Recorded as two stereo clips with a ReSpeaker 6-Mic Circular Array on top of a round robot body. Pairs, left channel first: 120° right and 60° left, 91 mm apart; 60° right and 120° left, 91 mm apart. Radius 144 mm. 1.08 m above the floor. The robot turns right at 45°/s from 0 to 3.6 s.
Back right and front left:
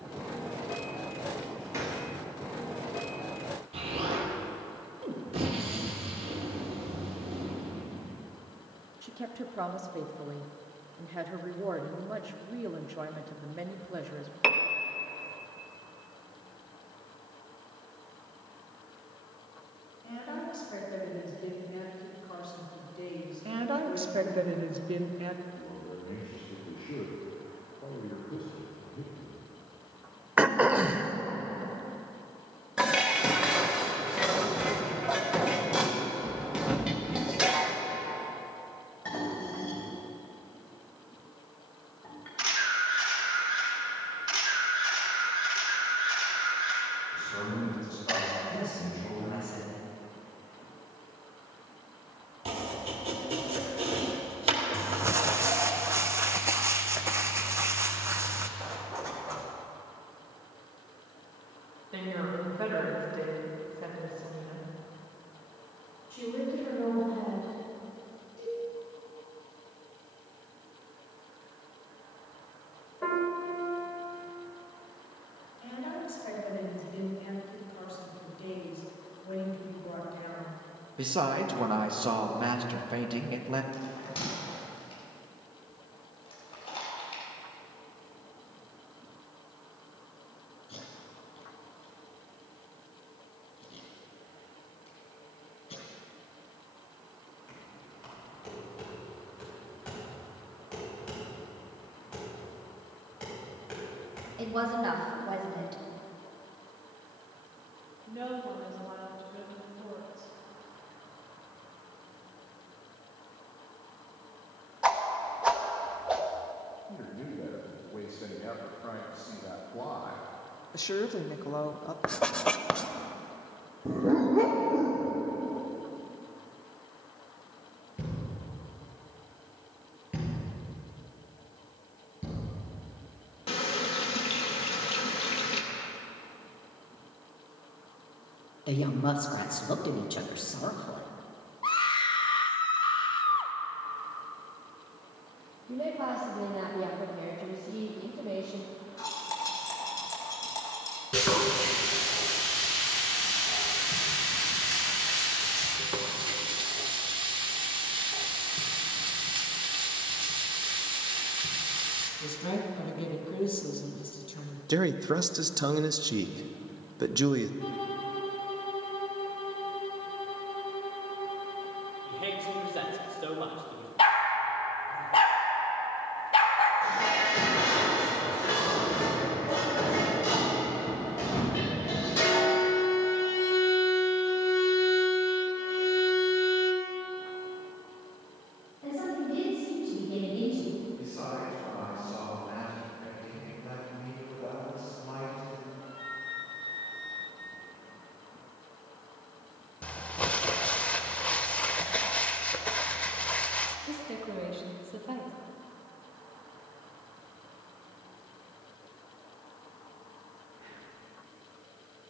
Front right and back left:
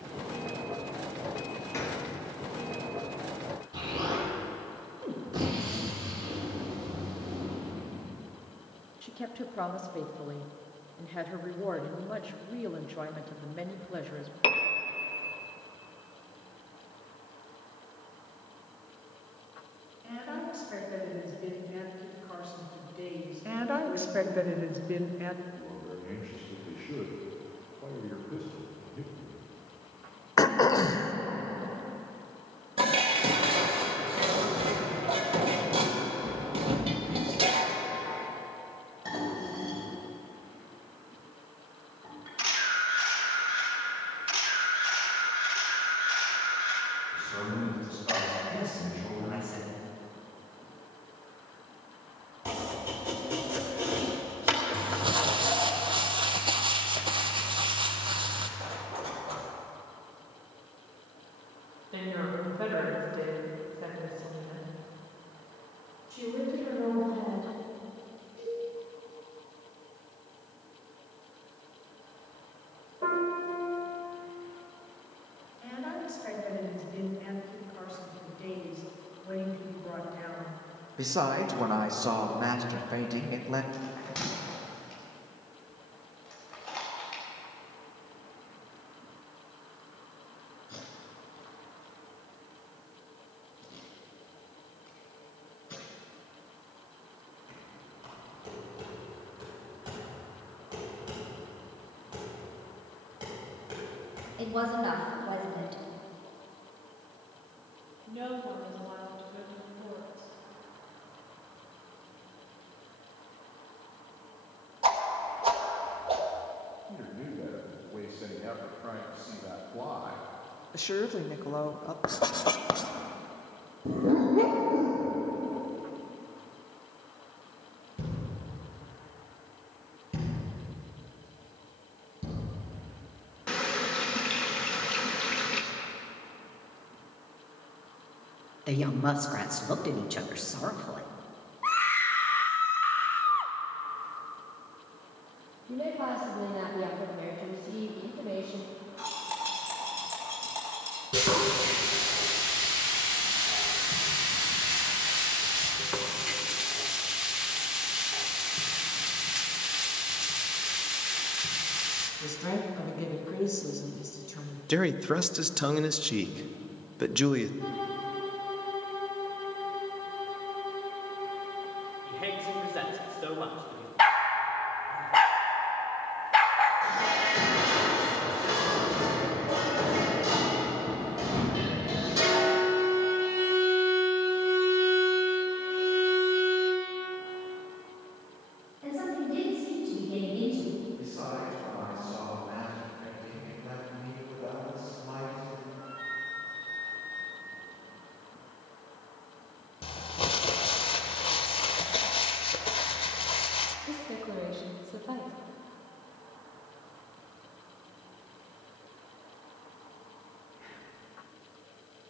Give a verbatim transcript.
She kept her promise faithfully, and had her reward in the much real enjoyment of the many pleasures And I expect that it has been at Kit Carson for days. And I expect that it has been at... Well, they're anxious that they should. Fire your pistol and hit you. Determined that it's about innocent children, I said... Then your confederates did, said Miss Selina. She lifted her noble head. And I expect that it has been Anthony Carson for days, waiting to be brought down. Besides, when I saw Master fainting, it left... It was enough, wasn't it? No one is allowed to go to the courts. Peter knew better than to waste any effort trying to see that fly. Assuredly, Niccolo. Up. The young muskrats looked at each other sorrowfully. You may possibly not be unprepared to receive the information. The strength of a given criticism is determined. Jerry thrust his tongue in his cheek, but Julia... hates and resents it so much. And something did seem to be getting into it. Besides, when I saw Master fainting, it left me without the slightest... This declaration suffices.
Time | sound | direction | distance
1.7 | a gunshot | straight ahead | 0.8 m
3.7 | an explosion | 70° left | 1.4 m
9.0 | a woman speaking | 15° left | 0.9 m
14.4 | a piano | 30° right | 0.6 m
20.0 | a woman speaking | 160° right | 3 m
23.4 | a woman speaking | 50° left | 1.1 m
25.6 | a man speaking | 150° right | 1.7 m
30.4 | throat clearing | 15° right | 0.8 m
32.8 | dishes clattering | 140° left | 0.9 m
39.0 | dishes clattering | 165° left | 3.5 m
42.4 | a camera shutter | 105° left | 5 m
47.1 | a man speaking | 170° right | 6 m
48.5 | a man speaking | 160° right | 6 m
52.5 | chopping | 55° left | 1.7 m
54.7 | crumpling | 120° left | 0.9 m
58.6 | a zipper | 120° left | 2.5 m
61.9 | a woman speaking | 90° left | 3 m
66.1 | a woman speaking | 170° left | 5.5 m
68.4 | a cowbell | 165° right | 6 m
73.0 | a piano | 160° left | 3 m
75.6 | a woman speaking | 135° right | 3.5 m
81.0 | a man speaking | 75° left | 1.4 m
83.7 | a bell | 140° right | 4 m
90.7 | tape being pulled | 130° right | 3.5 m
97.5 | knocking | 160° left | 4.5 m
104.4 | a woman speaking | 95° left | 2.5 m
108.1 | a woman speaking | 115° left | 1.8 m
114.8 | a whoosh | 140° left | 0.8 m
116.9 | a man speaking | straight behind | 1.7 m
120.7 | a woman speaking | 100° right | 0.7 m
122.0 | writing | 40° right | 0.8 m
123.8 | a dog barking | 115° left | 0.9 m
128.0 | a thud | 135° left | 4.5 m
133.5 | a running tap | 140° right | 0.7 m
138.7 | a woman speaking | 145° right | 1.4 m
141.6 | a scream | 125° right | 0.5 m
145.7 | a woman speaking | 90° left | 1.6 m
149.0 | cutlery clinking | 175° right | 1.9 m
151.1 | frying | 160° left | 5.5 m
155.8 | frying | 40° left | 1.5 m
162.2 | a woman speaking | 120° right | 2 m
164.7 | a man speaking | 40° left | 0.7 m
167.6 | a violin | 115° right | 1.4 m
172.1 | a man speaking | 50° left | 2 m
174.0 | a dog barking | 145° right | 2 m
176.8 | dishes clattering | 175° left | 4 m
182.2 | a violin | 175° right | 0.6 m
188.8 | a woman speaking | 165° right | 6 m
191.0 | a man speaking | 175° left | 4.5 m
195.7 | a flute | 135° right | 2 m
199.8 | crumpling | 45° right | 0.6 m
203.9 | a woman speaking | 75° left | 1.7 m
210.6 | whispering | 45° left | 2 m